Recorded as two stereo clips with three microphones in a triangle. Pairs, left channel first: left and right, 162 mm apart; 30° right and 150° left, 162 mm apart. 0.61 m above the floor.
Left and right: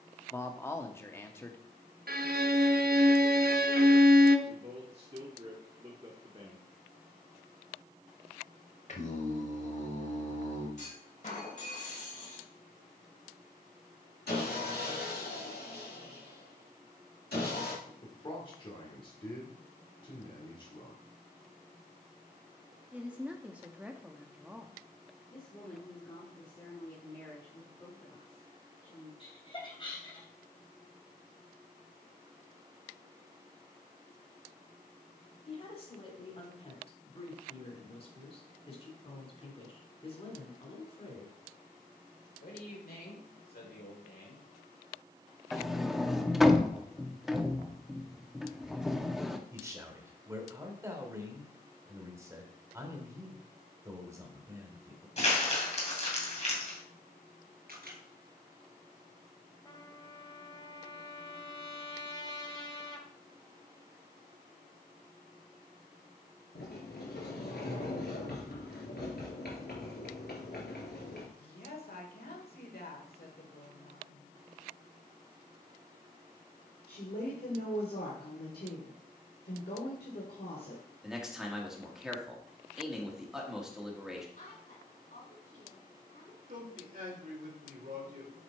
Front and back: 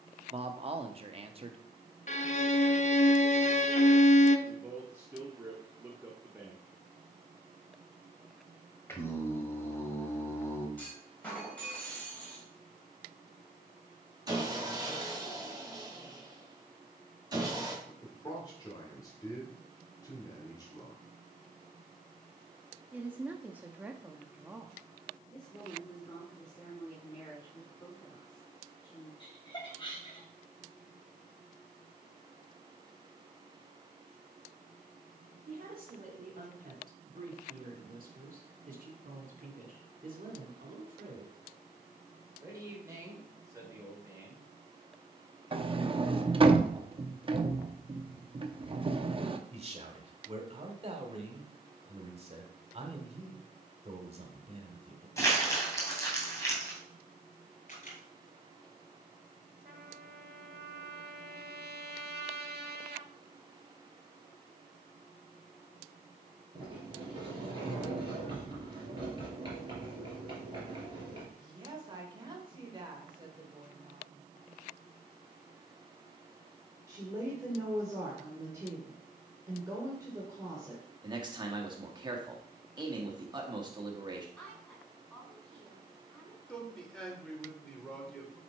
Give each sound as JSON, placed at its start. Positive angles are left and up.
{"t": 0.3, "sound": "a man speaking", "azimuth_deg": 150, "distance_m": 0.8}
{"t": 2.1, "sound": "a violin", "azimuth_deg": -75, "distance_m": 0.6}
{"t": 4.5, "sound": "a man speaking", "azimuth_deg": -135, "distance_m": 1.1}
{"t": 8.9, "sound": "singing", "azimuth_deg": 45, "distance_m": 1.3}
{"t": 10.8, "sound": "a clunk", "azimuth_deg": 50, "distance_m": 3.5}
{"t": 14.3, "sound": "sawing", "azimuth_deg": 85, "distance_m": 2.5}
{"t": 17.9, "sound": "a man speaking", "azimuth_deg": 35, "distance_m": 1.6}
{"t": 22.9, "sound": "a woman speaking", "azimuth_deg": -155, "distance_m": 0.6}
{"t": 25.3, "sound": "a woman speaking", "azimuth_deg": 30, "distance_m": 1.8}
{"t": 29.2, "sound": "laughter", "azimuth_deg": 30, "distance_m": 3.5}
{"t": 35.5, "sound": "a woman speaking", "azimuth_deg": 135, "distance_m": 2.0}
{"t": 42.4, "sound": "a man speaking", "azimuth_deg": 80, "distance_m": 2.5}
{"t": 45.5, "sound": "a sliding door", "azimuth_deg": 180, "distance_m": 0.6}
{"t": 49.5, "sound": "a man speaking", "azimuth_deg": -160, "distance_m": 1.6}
{"t": 55.2, "sound": "crumpling", "azimuth_deg": 40, "distance_m": 2.5}
{"t": 57.7, "sound": "a camera shutter", "azimuth_deg": -65, "distance_m": 2.5}
{"t": 59.6, "sound": "a trumpet", "azimuth_deg": 150, "distance_m": 1.2}
{"t": 66.5, "sound": "a sliding door", "azimuth_deg": 90, "distance_m": 3.5}
{"t": 71.4, "sound": "a woman speaking", "azimuth_deg": 90, "distance_m": 2.0}
{"t": 76.9, "sound": "a woman speaking", "azimuth_deg": 80, "distance_m": 1.7}
{"t": 81.0, "sound": "a man speaking", "azimuth_deg": -175, "distance_m": 1.4}
{"t": 84.4, "sound": "a woman speaking", "azimuth_deg": 55, "distance_m": 4.5}
{"t": 86.5, "sound": "a man speaking", "azimuth_deg": -115, "distance_m": 2.0}